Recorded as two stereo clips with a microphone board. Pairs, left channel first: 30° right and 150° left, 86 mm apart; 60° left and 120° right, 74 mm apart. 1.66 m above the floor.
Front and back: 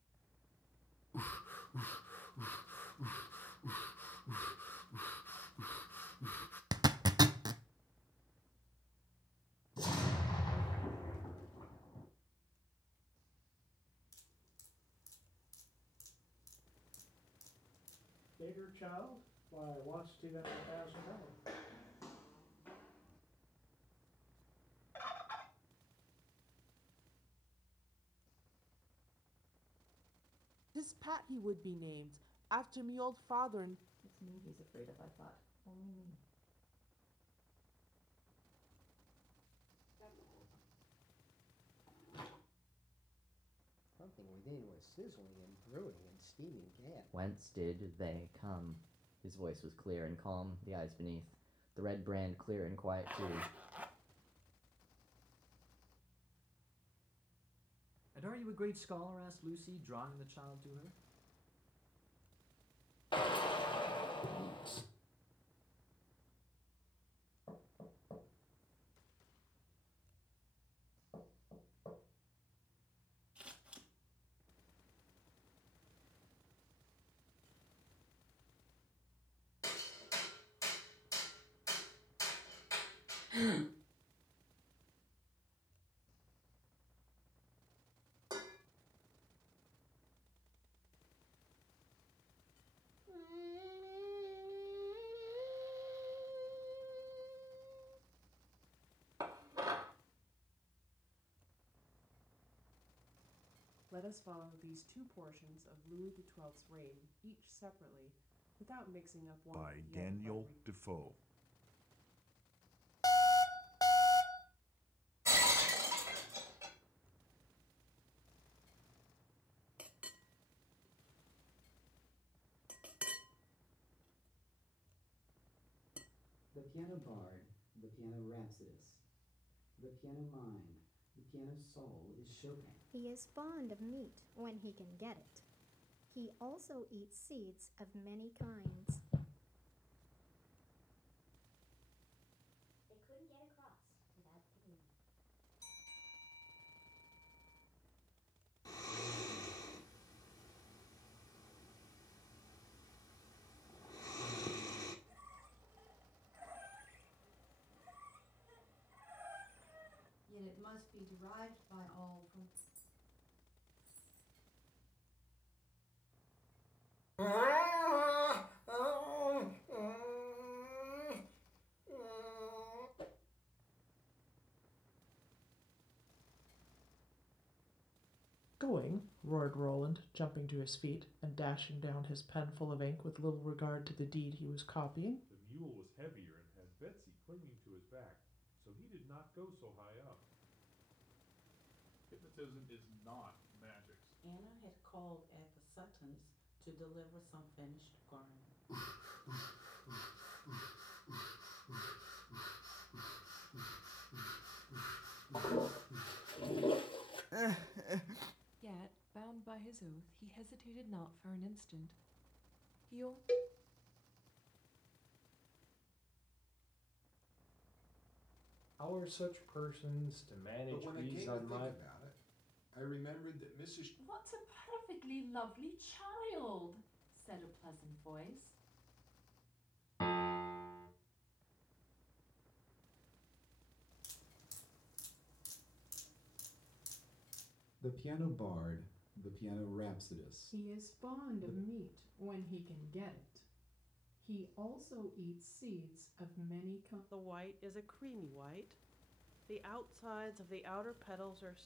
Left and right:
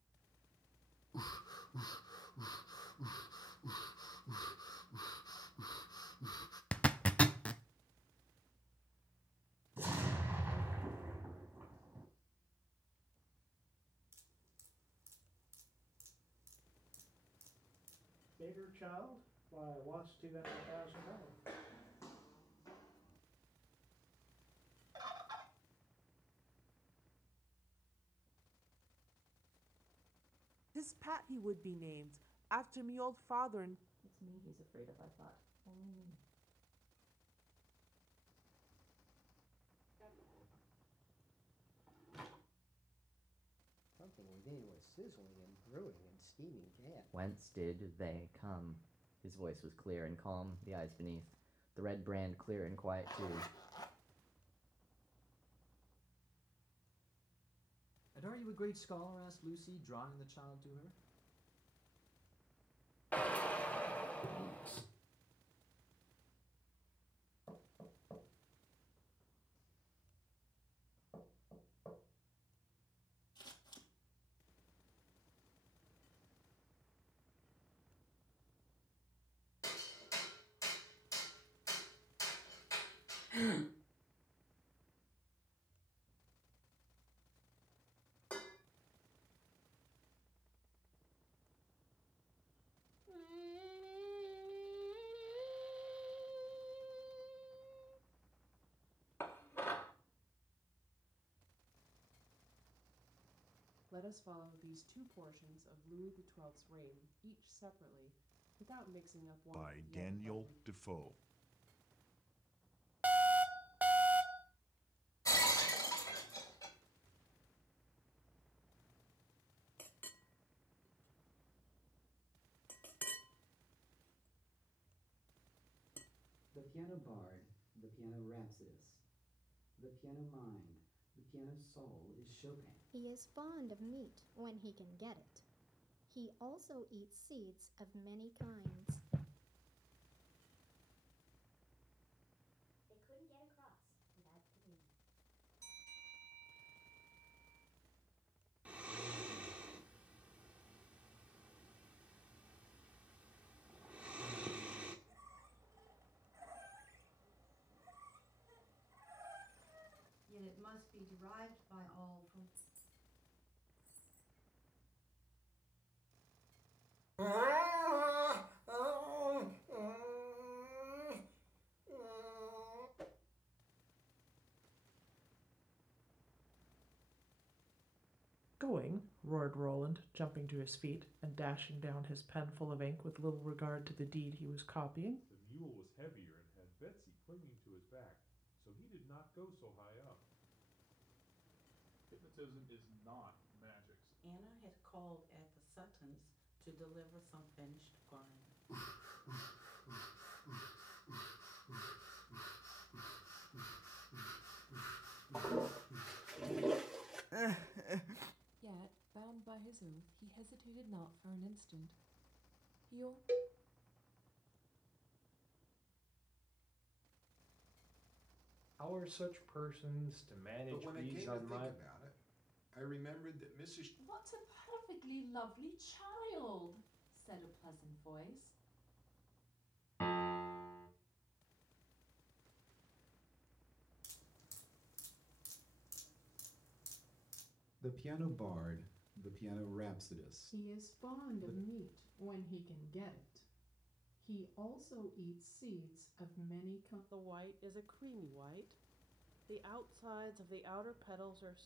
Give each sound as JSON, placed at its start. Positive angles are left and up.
{"t": 1.1, "sound": "breathing", "azimuth_deg": 35, "distance_m": 0.9}
{"t": 6.7, "sound": "a zipper", "azimuth_deg": 130, "distance_m": 0.5}
{"t": 9.8, "sound": "an explosion", "azimuth_deg": -60, "distance_m": 5.5}
{"t": 14.1, "sound": "dripping", "azimuth_deg": -75, "distance_m": 2.5}
{"t": 18.4, "sound": "a man speaking", "azimuth_deg": -50, "distance_m": 4.0}
{"t": 20.4, "sound": "footsteps", "azimuth_deg": -20, "distance_m": 4.5}
{"t": 24.9, "sound": "a bird", "azimuth_deg": -95, "distance_m": 1.9}
{"t": 30.8, "sound": "a woman speaking", "azimuth_deg": -175, "distance_m": 0.6}
{"t": 34.0, "sound": "a woman speaking", "azimuth_deg": -80, "distance_m": 2.5}
{"t": 40.0, "sound": "a drawer", "azimuth_deg": -30, "distance_m": 4.0}
{"t": 44.0, "sound": "a man speaking", "azimuth_deg": 15, "distance_m": 1.5}
{"t": 47.1, "sound": "a man speaking", "azimuth_deg": 180, "distance_m": 0.8}
{"t": 53.0, "sound": "a zipper", "azimuth_deg": 80, "distance_m": 1.1}
{"t": 58.1, "sound": "a man speaking", "azimuth_deg": 85, "distance_m": 1.2}
{"t": 63.1, "sound": "a drill", "azimuth_deg": -10, "distance_m": 1.5}
{"t": 67.5, "sound": "knocking", "azimuth_deg": -10, "distance_m": 4.5}
{"t": 73.3, "sound": "scissors", "azimuth_deg": 70, "distance_m": 2.5}
{"t": 79.6, "sound": "hammering", "azimuth_deg": 15, "distance_m": 5.0}
{"t": 83.3, "sound": "a gasp", "azimuth_deg": 110, "distance_m": 3.0}
{"t": 88.3, "sound": "dishes clattering", "azimuth_deg": 130, "distance_m": 1.8}
{"t": 93.1, "sound": "singing", "azimuth_deg": 175, "distance_m": 1.2}
{"t": 99.2, "sound": "dishes clattering", "azimuth_deg": 115, "distance_m": 2.0}
{"t": 103.9, "sound": "a woman speaking", "azimuth_deg": -150, "distance_m": 1.8}
{"t": 109.5, "sound": "a man speaking", "azimuth_deg": 145, "distance_m": 0.6}
{"t": 113.0, "sound": "an alarm", "azimuth_deg": -60, "distance_m": 0.7}
{"t": 115.2, "sound": "breaking glass", "azimuth_deg": 95, "distance_m": 3.5}
{"t": 119.8, "sound": "a clink", "azimuth_deg": 90, "distance_m": 0.6}
{"t": 126.5, "sound": "a man speaking", "azimuth_deg": -10, "distance_m": 5.0}
{"t": 132.9, "sound": "a woman speaking", "azimuth_deg": -150, "distance_m": 0.8}
{"t": 138.4, "sound": "knocking", "azimuth_deg": -30, "distance_m": 0.6}
{"t": 142.9, "sound": "a woman speaking", "azimuth_deg": 0, "distance_m": 5.0}
{"t": 145.6, "sound": "a bell", "azimuth_deg": 10, "distance_m": 4.5}
{"t": 148.7, "sound": "snoring", "azimuth_deg": -55, "distance_m": 1.8}
{"t": 155.1, "sound": "a squeak", "azimuth_deg": -150, "distance_m": 2.0}
{"t": 160.3, "sound": "a woman speaking", "azimuth_deg": -50, "distance_m": 6.5}
{"t": 162.6, "sound": "keys jangling", "azimuth_deg": -55, "distance_m": 5.0}
{"t": 167.2, "sound": "crying", "azimuth_deg": -85, "distance_m": 1.6}
{"t": 173.0, "sound": "a whoosh", "azimuth_deg": -30, "distance_m": 1.4}
{"t": 178.6, "sound": "a woman speaking", "azimuth_deg": -60, "distance_m": 0.9}
{"t": 185.3, "sound": "a man speaking", "azimuth_deg": 95, "distance_m": 1.6}
{"t": 192.1, "sound": "a man speaking", "azimuth_deg": -100, "distance_m": 2.5}
{"t": 194.2, "sound": "a woman speaking", "azimuth_deg": -40, "distance_m": 5.5}
{"t": 198.7, "sound": "breathing", "azimuth_deg": 5, "distance_m": 5.0}
{"t": 205.3, "sound": "a toilet flushing", "azimuth_deg": -40, "distance_m": 1.0}
{"t": 207.3, "sound": "crying", "azimuth_deg": -170, "distance_m": 0.5}
{"t": 208.6, "sound": "a woman speaking", "azimuth_deg": -110, "distance_m": 1.3}
{"t": 213.3, "sound": "a cowbell", "azimuth_deg": -90, "distance_m": 1.3}
{"t": 218.8, "sound": "a man speaking", "azimuth_deg": -45, "distance_m": 2.5}
{"t": 220.7, "sound": "a man speaking", "azimuth_deg": -35, "distance_m": 3.5}
{"t": 224.0, "sound": "a woman speaking", "azimuth_deg": 35, "distance_m": 3.5}
{"t": 230.0, "sound": "a piano", "azimuth_deg": 5, "distance_m": 3.5}
{"t": 234.0, "sound": "dripping", "azimuth_deg": 10, "distance_m": 2.5}
{"t": 237.8, "sound": "a man speaking", "azimuth_deg": -35, "distance_m": 2.0}
{"t": 240.5, "sound": "a woman speaking", "azimuth_deg": 100, "distance_m": 2.0}
{"t": 247.1, "sound": "a woman speaking", "azimuth_deg": -130, "distance_m": 1.0}